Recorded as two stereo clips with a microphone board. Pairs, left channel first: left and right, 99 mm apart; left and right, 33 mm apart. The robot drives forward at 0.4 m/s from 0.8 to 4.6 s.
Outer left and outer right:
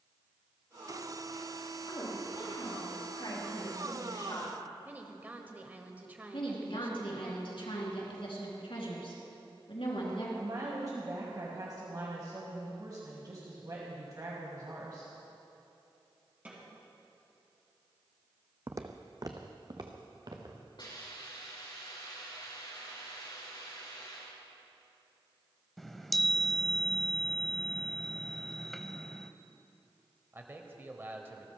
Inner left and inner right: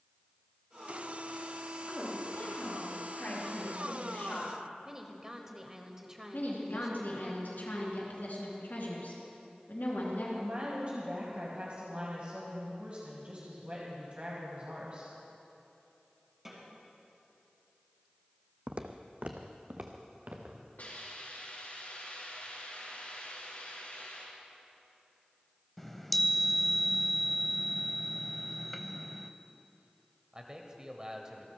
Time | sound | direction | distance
1.9 | a woman speaking | 65° left (ahead or behind) | 6 m
4.8 | a woman speaking | 20° right (ahead or behind) | 1.2 m
6.3 | a woman speaking | 70° left (ahead or behind) | 3.5 m
10.4 | a woman speaking | 40° right (ahead or behind) | 2 m
16.4 | a snare drum | 15° right (ahead or behind) | 3 m
18.7 | footsteps | 35° right (ahead or behind) | 0.8 m
20.8 | a hiss | 60° left (ahead or behind) | 5.5 m
25.8 | a chime | centre (ahead or behind) | 0.6 m
30.3 | a man speaking | 25° right (ahead or behind) | 1.2 m